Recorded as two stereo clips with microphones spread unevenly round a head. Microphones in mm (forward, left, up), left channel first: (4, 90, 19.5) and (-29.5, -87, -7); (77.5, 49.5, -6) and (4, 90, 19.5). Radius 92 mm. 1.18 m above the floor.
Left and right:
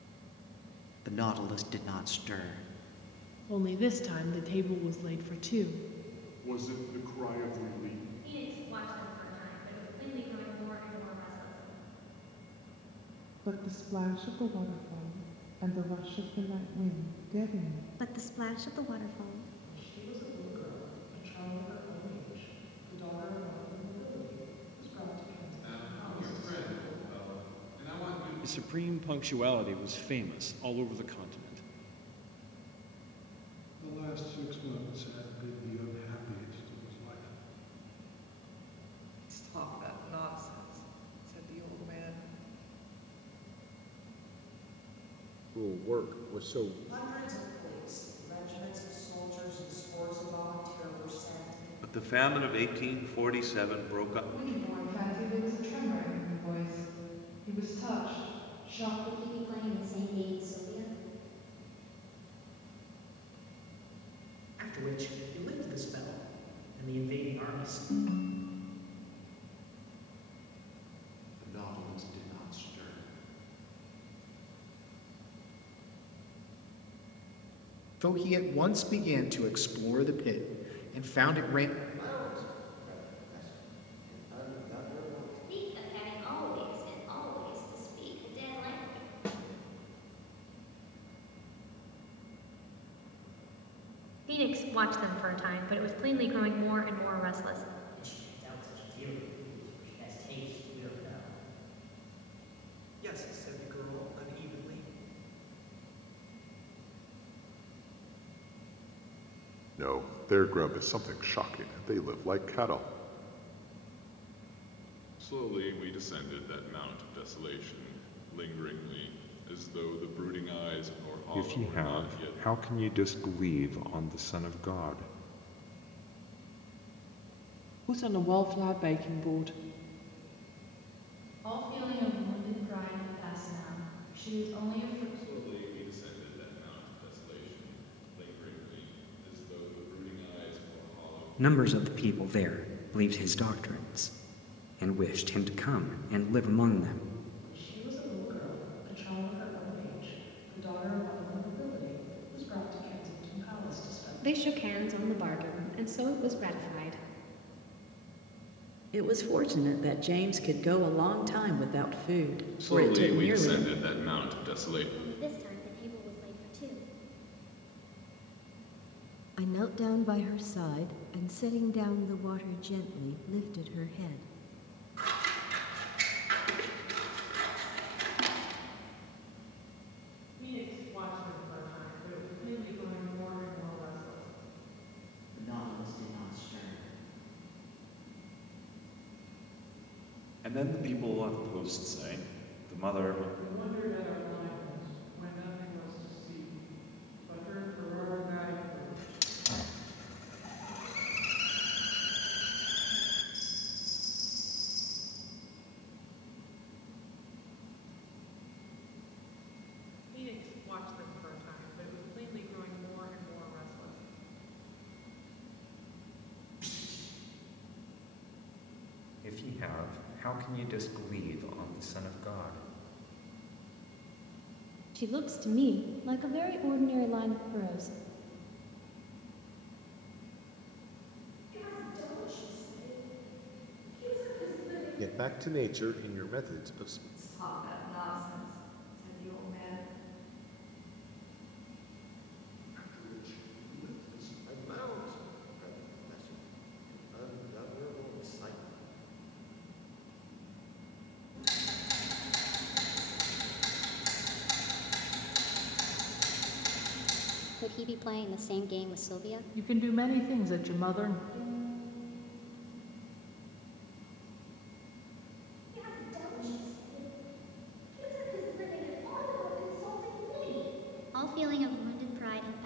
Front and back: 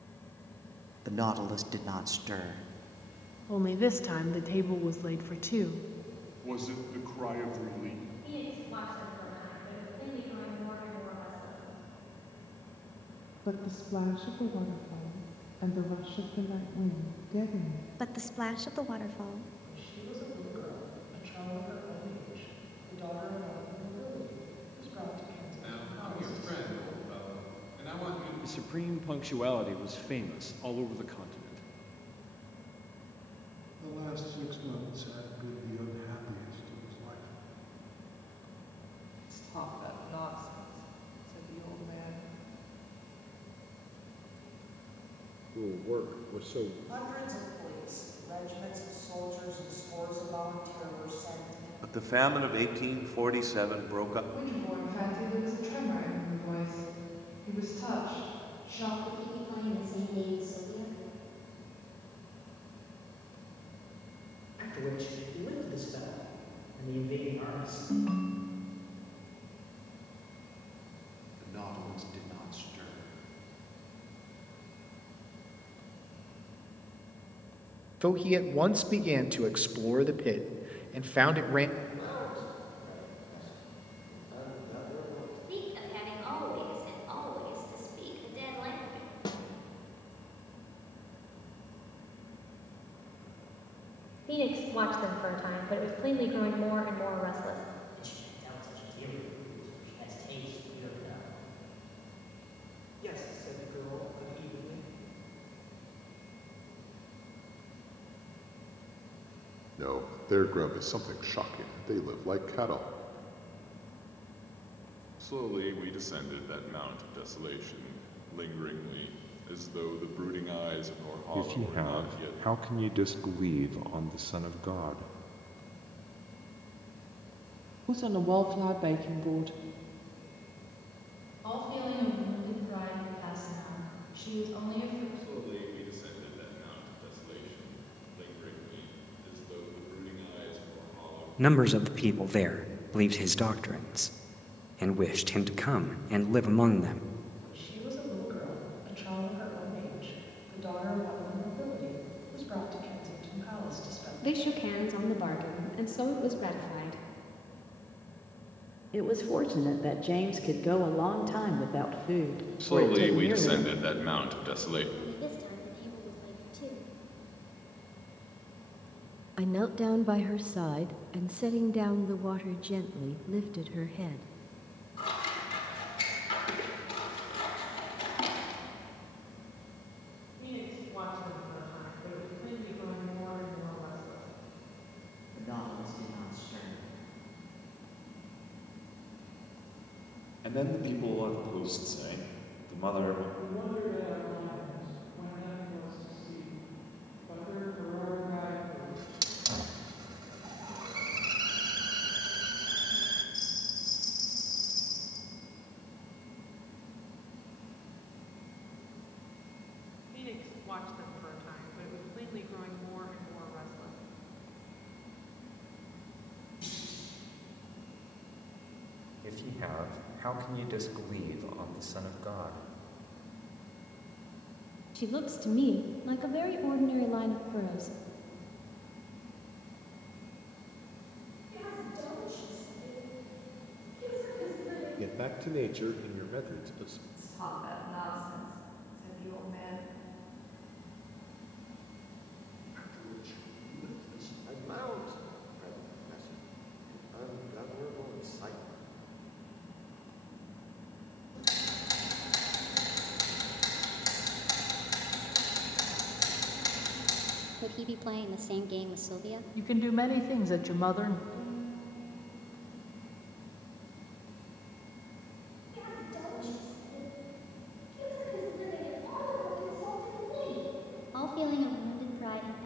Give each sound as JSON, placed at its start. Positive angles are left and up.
{"t": 1.1, "sound": "a man speaking", "azimuth_deg": 100, "distance_m": 0.8}
{"t": 3.5, "sound": "a woman speaking", "azimuth_deg": 25, "distance_m": 1.0}
{"t": 6.4, "sound": "a man speaking", "azimuth_deg": 70, "distance_m": 2.5}
{"t": 8.2, "sound": "a woman speaking", "azimuth_deg": -65, "distance_m": 5.5}
{"t": 13.4, "sound": "a woman speaking", "azimuth_deg": -40, "distance_m": 0.9}
{"t": 18.0, "sound": "a woman speaking", "azimuth_deg": 55, "distance_m": 0.9}
{"t": 19.6, "sound": "a woman speaking", "azimuth_deg": 75, "distance_m": 5.0}
{"t": 25.6, "sound": "a man speaking", "azimuth_deg": 60, "distance_m": 5.5}
{"t": 28.4, "sound": "a man speaking", "azimuth_deg": -105, "distance_m": 0.5}
{"t": 33.8, "sound": "a man speaking", "azimuth_deg": 110, "distance_m": 2.5}
{"t": 39.3, "sound": "a woman speaking", "azimuth_deg": -65, "distance_m": 1.5}
{"t": 45.5, "sound": "a man speaking", "azimuth_deg": -165, "distance_m": 0.5}
{"t": 46.9, "sound": "a woman speaking", "azimuth_deg": 90, "distance_m": 5.5}
{"t": 51.8, "sound": "a man speaking", "azimuth_deg": 100, "distance_m": 1.0}
{"t": 54.3, "sound": "a woman speaking", "azimuth_deg": 30, "distance_m": 6.0}
{"t": 59.0, "sound": "a woman speaking", "azimuth_deg": -5, "distance_m": 3.5}
{"t": 64.6, "sound": "a man speaking", "azimuth_deg": -70, "distance_m": 3.0}
{"t": 67.9, "sound": "a ringtone", "azimuth_deg": 80, "distance_m": 0.7}
{"t": 71.4, "sound": "a man speaking", "azimuth_deg": 75, "distance_m": 4.0}
{"t": 78.0, "sound": "a man speaking", "azimuth_deg": 75, "distance_m": 1.0}
{"t": 81.8, "sound": "a man speaking", "azimuth_deg": -30, "distance_m": 4.0}
{"t": 85.5, "sound": "a woman speaking", "azimuth_deg": 80, "distance_m": 5.5}
{"t": 89.2, "sound": "a snare drum", "azimuth_deg": 5, "distance_m": 1.1}
{"t": 94.3, "sound": "a woman speaking", "azimuth_deg": -85, "distance_m": 1.6}
{"t": 98.0, "sound": "a man speaking", "azimuth_deg": 5, "distance_m": 6.5}
{"t": 103.0, "sound": "a man speaking", "azimuth_deg": -70, "distance_m": 3.0}
{"t": 109.8, "sound": "a man speaking", "azimuth_deg": -155, "distance_m": 0.5}
{"t": 115.2, "sound": "a man speaking", "azimuth_deg": 100, "distance_m": 1.2}
{"t": 121.3, "sound": "a man speaking", "azimuth_deg": 135, "distance_m": 0.5}
{"t": 127.9, "sound": "a woman speaking", "azimuth_deg": 125, "distance_m": 0.6}
{"t": 131.4, "sound": "a woman speaking", "azimuth_deg": 5, "distance_m": 5.5}
{"t": 135.2, "sound": "a man speaking", "azimuth_deg": 85, "distance_m": 4.0}
{"t": 141.4, "sound": "a man speaking", "azimuth_deg": 60, "distance_m": 0.7}
{"t": 147.4, "sound": "a woman speaking", "azimuth_deg": 65, "distance_m": 7.0}
{"t": 154.2, "sound": "a woman speaking", "azimuth_deg": -50, "distance_m": 1.4}
{"t": 158.9, "sound": "a woman speaking", "azimuth_deg": -95, "distance_m": 0.9}
{"t": 162.6, "sound": "a man speaking", "azimuth_deg": 50, "distance_m": 1.6}
{"t": 164.9, "sound": "a woman speaking", "azimuth_deg": -5, "distance_m": 2.0}
{"t": 169.4, "sound": "a woman speaking", "azimuth_deg": 70, "distance_m": 0.5}
{"t": 175.0, "sound": "scissors", "azimuth_deg": -70, "distance_m": 1.2}
{"t": 180.4, "sound": "a woman speaking", "azimuth_deg": 15, "distance_m": 5.0}
{"t": 185.3, "sound": "a man speaking", "azimuth_deg": 30, "distance_m": 3.0}
{"t": 190.4, "sound": "a man speaking", "azimuth_deg": -10, "distance_m": 1.9}
{"t": 193.4, "sound": "a woman speaking", "azimuth_deg": -70, "distance_m": 3.5}
{"t": 199.0, "sound": "a hiss", "azimuth_deg": 130, "distance_m": 1.1}
{"t": 203.3, "sound": "a bell", "azimuth_deg": 10, "distance_m": 2.5}
{"t": 210.1, "sound": "a woman speaking", "azimuth_deg": 50, "distance_m": 3.0}
{"t": 216.6, "sound": "a clunk", "azimuth_deg": -20, "distance_m": 7.5}
{"t": 219.2, "sound": "a man speaking", "azimuth_deg": 110, "distance_m": 1.5}
{"t": 224.9, "sound": "a woman speaking", "azimuth_deg": -40, "distance_m": 1.3}
{"t": 231.5, "sound": "a woman speaking", "azimuth_deg": 95, "distance_m": 6.5}
{"t": 235.0, "sound": "a man speaking", "azimuth_deg": -170, "distance_m": 0.5}
{"t": 237.2, "sound": "a woman speaking", "azimuth_deg": 40, "distance_m": 7.5}
{"t": 242.7, "sound": "a man speaking", "azimuth_deg": 70, "distance_m": 5.5}
{"t": 244.5, "sound": "a man speaking", "azimuth_deg": 90, "distance_m": 3.0}
{"t": 251.3, "sound": "ticking", "azimuth_deg": 5, "distance_m": 2.5}
{"t": 257.6, "sound": "a woman speaking", "azimuth_deg": 145, "distance_m": 0.6}
{"t": 259.6, "sound": "a woman speaking", "azimuth_deg": 5, "distance_m": 1.2}
{"t": 261.3, "sound": "a violin", "azimuth_deg": -10, "distance_m": 7.0}
{"t": 265.7, "sound": "a woman speaking", "azimuth_deg": -20, "distance_m": 7.5}
{"t": 271.1, "sound": "a woman speaking", "azimuth_deg": -75, "distance_m": 1.2}